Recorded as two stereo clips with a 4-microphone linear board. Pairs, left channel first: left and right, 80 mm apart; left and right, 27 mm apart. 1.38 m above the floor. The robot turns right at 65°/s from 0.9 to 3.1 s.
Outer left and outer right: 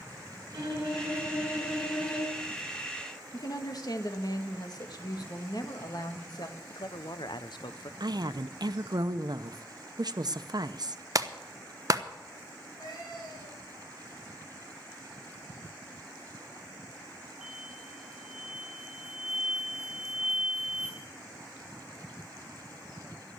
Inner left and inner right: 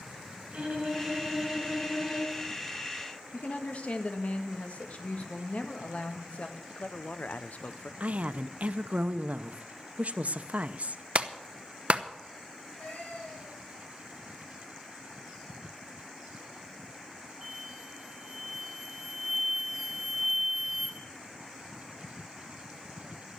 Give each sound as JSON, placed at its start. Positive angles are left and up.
{"t": 0.5, "sound": "a violin", "azimuth_deg": -65, "distance_m": 8.5}
{"t": 3.3, "sound": "a woman speaking", "side_deg": 55, "distance_m": 2.0}
{"t": 6.7, "sound": "a man speaking", "side_deg": 70, "distance_m": 0.8}
{"t": 8.0, "sound": "a woman speaking", "side_deg": -60, "distance_m": 0.8}
{"t": 11.2, "sound": "a clap", "side_deg": -50, "distance_m": 1.0}
{"t": 12.5, "sound": "a cat meowing", "side_deg": 60, "distance_m": 9.0}
{"t": 17.4, "sound": "an explosion", "side_deg": -5, "distance_m": 2.0}